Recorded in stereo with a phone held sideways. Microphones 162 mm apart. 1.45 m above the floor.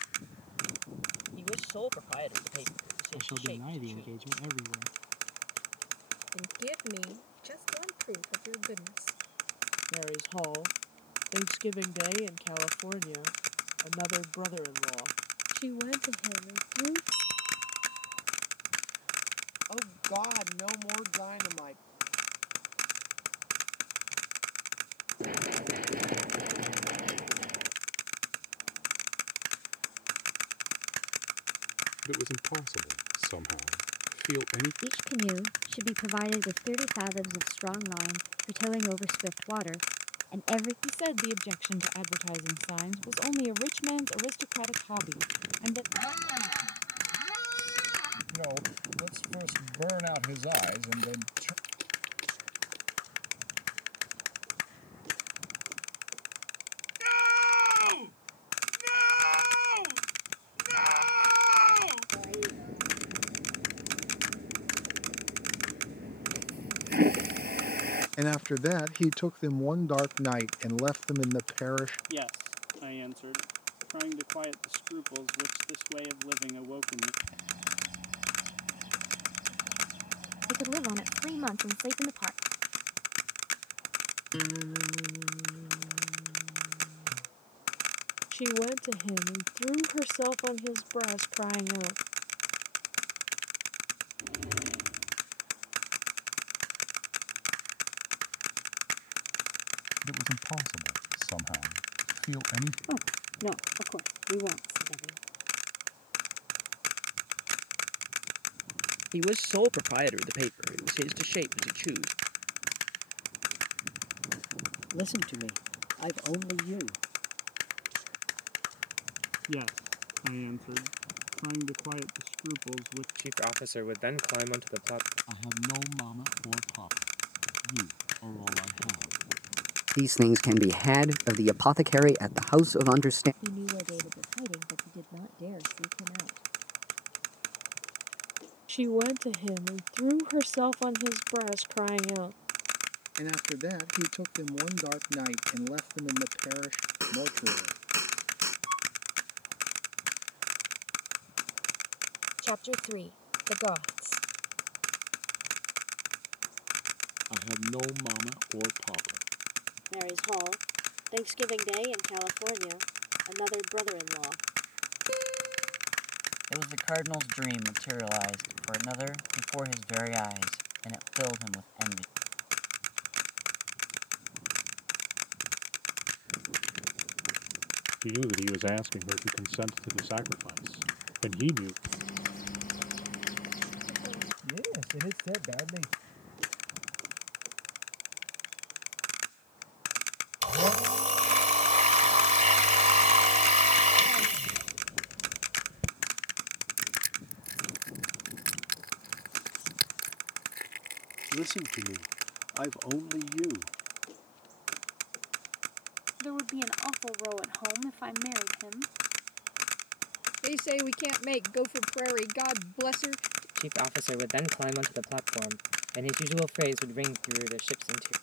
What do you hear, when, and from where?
1.4 s a man speaking: 40° left (ahead or behind)
3.1 s a man speaking: 40° right (ahead or behind)
6.3 s a woman speaking: 80° right
9.9 s a woman speaking: 40° left (ahead or behind)
15.5 s a woman speaking: 75° left (ahead or behind)
17.1 s a bell: 40° right (ahead or behind)
19.7 s a woman speaking: 50° left (ahead or behind)
25.2 s running footsteps: 65° right (ahead or behind); by 27.7 s 55° right (ahead or behind)
32.0 s a man speaking: 85° left
34.8 s a woman speaking: 5° left (ahead or behind)
40.8 s a woman speaking: 45° left (ahead or behind)
45.9 s a squeak: 20° left (ahead or behind)
48.3 s a man speaking: 65° right (ahead or behind)
50.5 s chewing: 65° left (ahead or behind)
57.0 s a scream: 75° right (ahead or behind)
62.1 s a toilet flushing: 85° right
68.2 s a man speaking: 5° left (ahead or behind)
72.1 s a man speaking: 40° right (ahead or behind)
77.2 s a bird: 55° right (ahead or behind)
80.5 s a woman speaking: 15° right (ahead or behind)
84.3 s a guitar: centre (ahead or behind)
88.3 s a woman speaking: 50° left (ahead or behind)
94.2 s a whoosh: 65° right (ahead or behind)
100.0 s a man speaking: 25° left (ahead or behind)
102.9 s a woman speaking: 50° left (ahead or behind)
109.1 s a man speaking: 70° right (ahead or behind)
114.9 s a man speaking: 45° left (ahead or behind)
119.5 s a man speaking: 45° right (ahead or behind)
123.2 s a man speaking: 65° right (ahead or behind)
125.3 s a man speaking: 35° left (ahead or behind)
130.0 s a man speaking: 15° right (ahead or behind)
133.4 s a woman speaking: 55° right (ahead or behind)
138.7 s a woman speaking: 45° right (ahead or behind)
143.2 s a man speaking: 80° right
147.0 s hammering: 15° right (ahead or behind)
148.7 s a violin: 30° right (ahead or behind)
152.4 s a woman speaking: 40° left (ahead or behind)
157.3 s a man speaking: 35° right (ahead or behind)
159.9 s a woman speaking: 45° right (ahead or behind)
165.1 s a guitar: 80° right
166.5 s a man speaking: 5° left (ahead or behind)
178.0 s a man speaking: 35° right (ahead or behind)
181.8 s a bird: 60° left (ahead or behind)
184.4 s a man speaking: 65° right (ahead or behind)
190.4 s a blender: 45° right (ahead or behind)
196.8 s crushing: 70° right (ahead or behind)
201.3 s a man speaking: centre (ahead or behind)
206.2 s a woman speaking: 10° right (ahead or behind)
210.4 s a woman speaking: 60° left (ahead or behind)
213.6 s a man speaking: 55° right (ahead or behind)